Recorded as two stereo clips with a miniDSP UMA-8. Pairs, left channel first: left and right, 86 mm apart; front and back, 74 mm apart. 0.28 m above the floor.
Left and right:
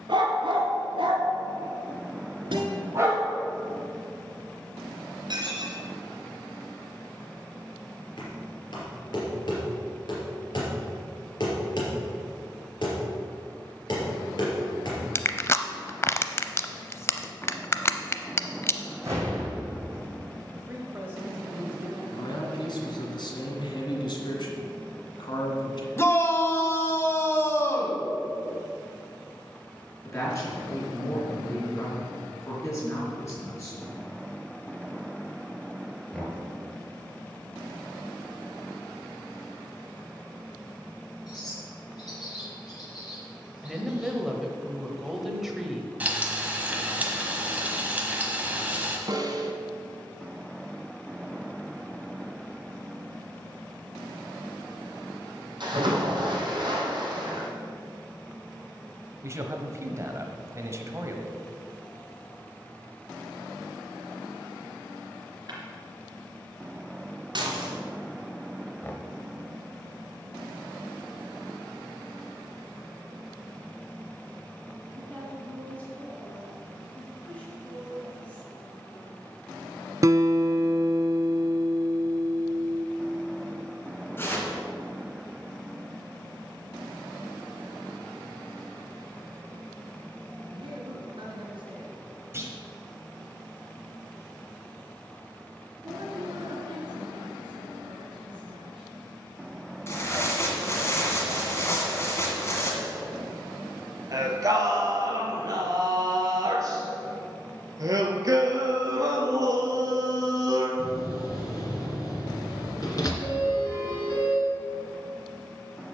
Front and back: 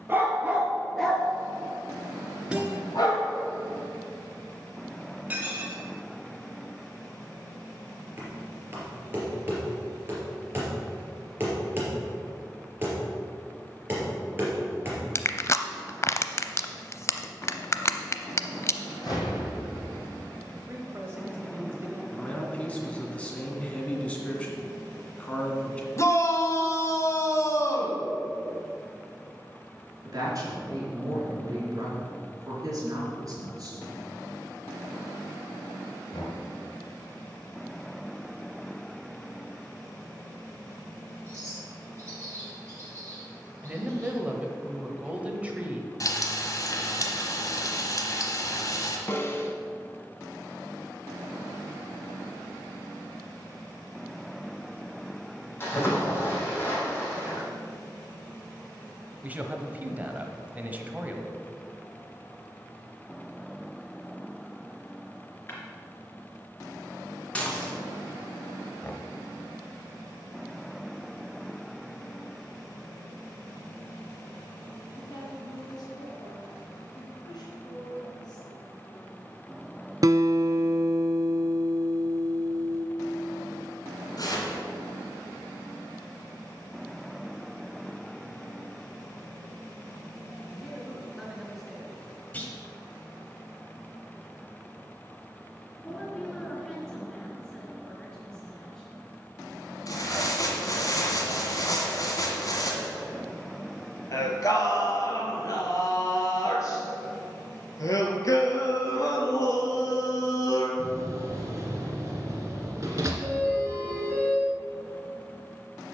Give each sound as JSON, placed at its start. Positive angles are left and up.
{"t": 0.1, "sound": "a dog barking", "azimuth_deg": -120, "distance_m": 1.7}
{"t": 2.5, "sound": "a guitar", "azimuth_deg": -105, "distance_m": 2.0}
{"t": 5.3, "sound": "dishes clattering", "azimuth_deg": -110, "distance_m": 2.0}
{"t": 8.2, "sound": "knocking", "azimuth_deg": 120, "distance_m": 3.5}
{"t": 15.2, "sound": "crushing", "azimuth_deg": 40, "distance_m": 0.5}
{"t": 19.0, "sound": "an explosion", "azimuth_deg": -35, "distance_m": 3.5}
{"t": 20.5, "sound": "a man speaking", "azimuth_deg": -145, "distance_m": 1.1}
{"t": 22.1, "sound": "a man speaking", "azimuth_deg": 70, "distance_m": 2.0}
{"t": 26.0, "sound": "a shout", "azimuth_deg": 35, "distance_m": 1.6}
{"t": 30.0, "sound": "a woman speaking", "azimuth_deg": 140, "distance_m": 4.0}
{"t": 36.1, "sound": "knocking", "azimuth_deg": 10, "distance_m": 3.0}
{"t": 41.3, "sound": "a bird", "azimuth_deg": 130, "distance_m": 4.0}
{"t": 43.6, "sound": "a woman speaking", "azimuth_deg": -170, "distance_m": 1.3}
{"t": 46.0, "sound": "frying", "azimuth_deg": -25, "distance_m": 1.3}
{"t": 49.1, "sound": "a snare drum", "azimuth_deg": -55, "distance_m": 1.2}
{"t": 55.6, "sound": "a splash", "azimuth_deg": -60, "distance_m": 3.0}
{"t": 59.2, "sound": "a man speaking", "azimuth_deg": -120, "distance_m": 1.1}
{"t": 65.5, "sound": "breaking glass", "azimuth_deg": -60, "distance_m": 3.0}
{"t": 67.3, "sound": "dishes clattering", "azimuth_deg": -75, "distance_m": 2.0}
{"t": 68.8, "sound": "knocking", "azimuth_deg": 45, "distance_m": 0.9}
{"t": 74.9, "sound": "a woman speaking", "azimuth_deg": 10, "distance_m": 3.5}
{"t": 80.0, "sound": "a guitar", "azimuth_deg": -140, "distance_m": 0.6}
{"t": 84.2, "sound": "tearing paper", "azimuth_deg": 25, "distance_m": 2.5}
{"t": 90.5, "sound": "a man speaking", "azimuth_deg": -90, "distance_m": 3.0}
{"t": 92.3, "sound": "a clunk", "azimuth_deg": -55, "distance_m": 1.4}
{"t": 95.8, "sound": "a woman speaking", "azimuth_deg": -80, "distance_m": 4.0}
{"t": 99.9, "sound": "tearing paper", "azimuth_deg": 30, "distance_m": 2.5}
{"t": 104.1, "sound": "singing", "azimuth_deg": -45, "distance_m": 1.8}
{"t": 110.8, "sound": "a door slam", "azimuth_deg": 135, "distance_m": 2.0}
{"t": 113.2, "sound": "a doorbell", "azimuth_deg": 145, "distance_m": 3.5}